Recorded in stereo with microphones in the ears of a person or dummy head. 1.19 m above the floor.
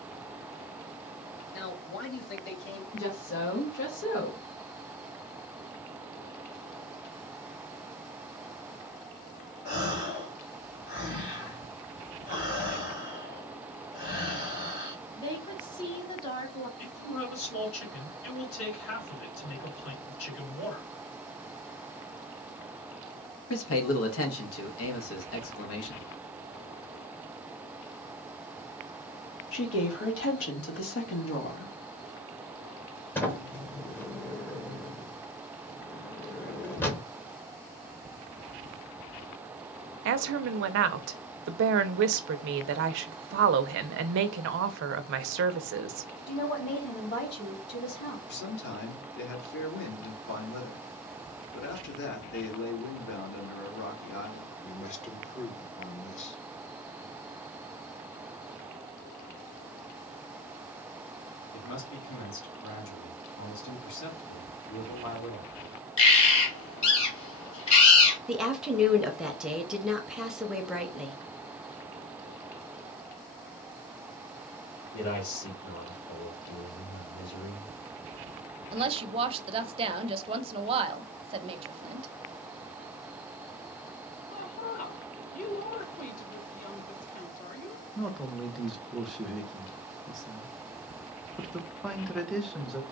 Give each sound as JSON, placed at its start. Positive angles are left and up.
{"t": 1.5, "sound": "a man speaking", "side_deg": 60, "distance_m": 1.2}
{"t": 2.9, "sound": "a woman speaking", "side_deg": 65, "distance_m": 1.1}
{"t": 9.7, "sound": "a gasp", "side_deg": 35, "distance_m": 1.4}
{"t": 15.2, "sound": "a woman speaking", "side_deg": 20, "distance_m": 1.2}
{"t": 16.8, "sound": "a man speaking", "side_deg": 80, "distance_m": 3.0}
{"t": 23.5, "sound": "a man speaking", "side_deg": 85, "distance_m": 1.1}
{"t": 29.5, "sound": "a woman speaking", "side_deg": 85, "distance_m": 1.5}
{"t": 33.1, "sound": "a sliding door", "side_deg": 15, "distance_m": 0.8}
{"t": 40.0, "sound": "a woman speaking", "side_deg": -60, "distance_m": 0.5}
{"t": 46.3, "sound": "a woman speaking", "side_deg": 55, "distance_m": 2.5}
{"t": 48.3, "sound": "a man speaking", "side_deg": 65, "distance_m": 1.9}
{"t": 54.6, "sound": "a man speaking", "side_deg": 45, "distance_m": 1.2}
{"t": 61.5, "sound": "a man speaking", "side_deg": 75, "distance_m": 2.5}
{"t": 66.0, "sound": "a bird", "side_deg": 40, "distance_m": 1.9}
{"t": 68.3, "sound": "a woman speaking", "side_deg": 0, "distance_m": 0.8}
{"t": 74.9, "sound": "a man speaking", "side_deg": 60, "distance_m": 2.5}
{"t": 78.7, "sound": "a woman speaking", "side_deg": -30, "distance_m": 0.7}
{"t": 84.3, "sound": "a woman speaking", "side_deg": 45, "distance_m": 1.4}
{"t": 88.0, "sound": "a man speaking", "side_deg": 0, "distance_m": 0.7}